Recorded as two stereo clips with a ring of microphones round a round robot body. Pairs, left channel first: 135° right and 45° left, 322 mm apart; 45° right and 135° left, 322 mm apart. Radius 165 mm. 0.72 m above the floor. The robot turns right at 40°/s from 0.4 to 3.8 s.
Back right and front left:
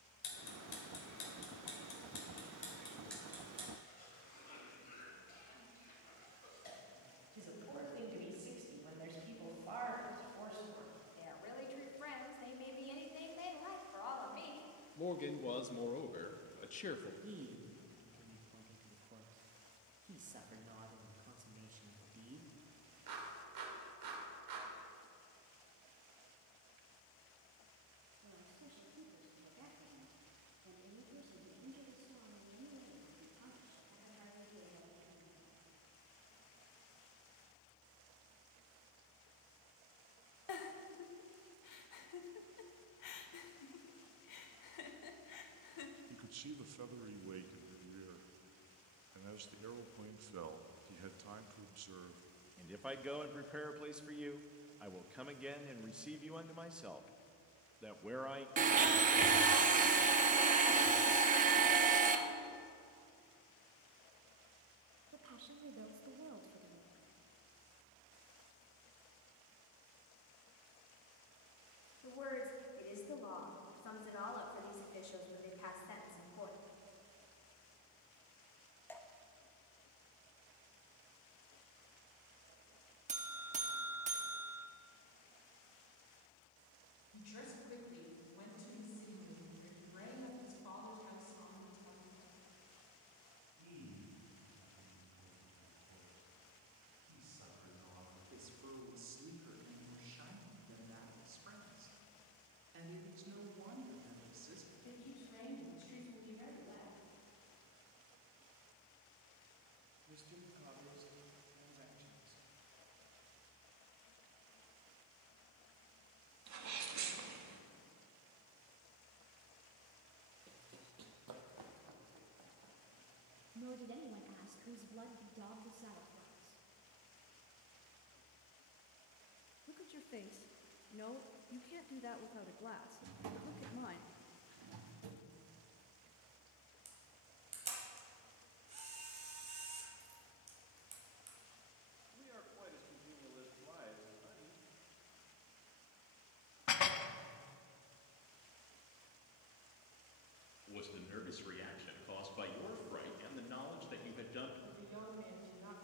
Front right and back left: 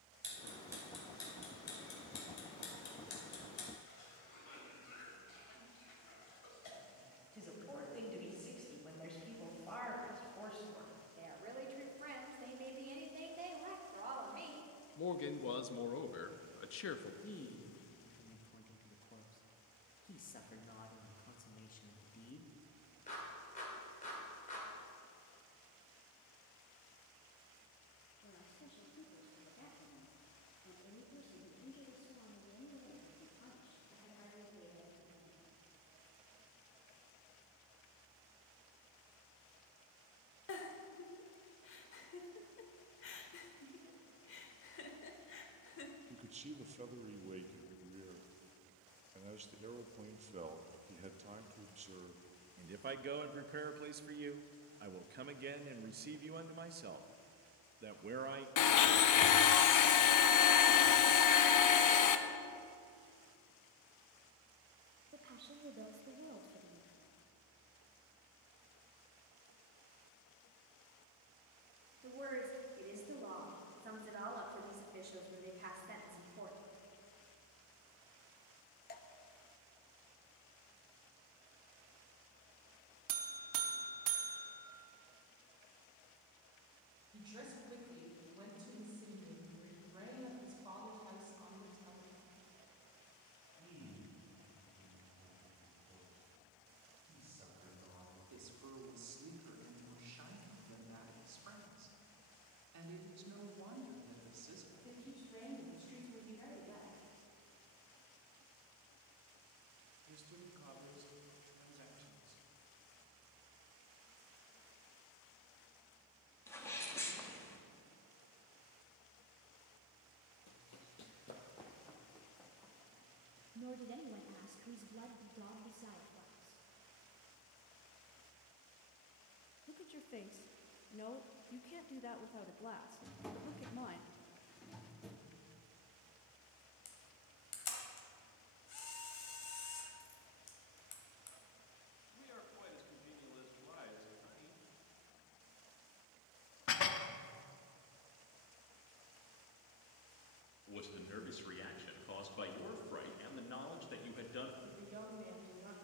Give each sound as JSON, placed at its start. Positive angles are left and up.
{"t": 0.2, "sound": "ticking", "azimuth_deg": -155, "distance_m": 2.5}
{"t": 3.8, "sound": "a cough", "azimuth_deg": -70, "distance_m": 5.0}
{"t": 7.3, "sound": "a woman speaking", "azimuth_deg": 40, "distance_m": 3.5}
{"t": 11.2, "sound": "a woman speaking", "azimuth_deg": -160, "distance_m": 1.8}
{"t": 15.0, "sound": "a man speaking", "azimuth_deg": -75, "distance_m": 0.7}
{"t": 17.2, "sound": "a man speaking", "azimuth_deg": 0, "distance_m": 1.0}
{"t": 23.1, "sound": "a clap", "azimuth_deg": 20, "distance_m": 2.5}
{"t": 28.2, "sound": "a woman speaking", "azimuth_deg": 10, "distance_m": 1.3}
{"t": 33.9, "sound": "a woman speaking", "azimuth_deg": 35, "distance_m": 3.0}
{"t": 40.5, "sound": "a giggle", "azimuth_deg": -100, "distance_m": 1.0}
{"t": 46.1, "sound": "a man speaking", "azimuth_deg": 70, "distance_m": 0.7}
{"t": 52.6, "sound": "a man speaking", "azimuth_deg": 130, "distance_m": 0.5}
{"t": 58.6, "sound": "a blender", "azimuth_deg": -20, "distance_m": 0.7}
{"t": 65.1, "sound": "a woman speaking", "azimuth_deg": 80, "distance_m": 1.0}
{"t": 72.0, "sound": "a woman speaking", "azimuth_deg": -165, "distance_m": 1.6}
{"t": 78.9, "sound": "dripping", "azimuth_deg": -60, "distance_m": 0.9}
{"t": 83.1, "sound": "a buzzer", "azimuth_deg": 115, "distance_m": 1.0}
{"t": 87.1, "sound": "a woman speaking", "azimuth_deg": -150, "distance_m": 3.5}
{"t": 93.6, "sound": "a man speaking", "azimuth_deg": 65, "distance_m": 3.5}
{"t": 98.3, "sound": "a woman speaking", "azimuth_deg": 95, "distance_m": 1.8}
{"t": 104.7, "sound": "a woman speaking", "azimuth_deg": -120, "distance_m": 5.0}
{"t": 110.1, "sound": "a man speaking", "azimuth_deg": 105, "distance_m": 1.6}
{"t": 116.5, "sound": "a sneeze", "azimuth_deg": 35, "distance_m": 1.5}
{"t": 120.5, "sound": "running footsteps", "azimuth_deg": -30, "distance_m": 1.2}
{"t": 123.5, "sound": "a woman speaking", "azimuth_deg": 90, "distance_m": 0.8}
{"t": 129.7, "sound": "a woman speaking", "azimuth_deg": -95, "distance_m": 0.6}
{"t": 133.0, "sound": "a drawer", "azimuth_deg": 45, "distance_m": 0.7}
{"t": 136.8, "sound": "a camera shutter", "azimuth_deg": -25, "distance_m": 2.5}
{"t": 142.1, "sound": "a man speaking", "azimuth_deg": -35, "distance_m": 1.5}
{"t": 146.7, "sound": "dishes clattering", "azimuth_deg": -95, "distance_m": 0.7}
{"t": 150.7, "sound": "a man speaking", "azimuth_deg": -85, "distance_m": 1.3}
{"t": 154.6, "sound": "a woman speaking", "azimuth_deg": 70, "distance_m": 2.5}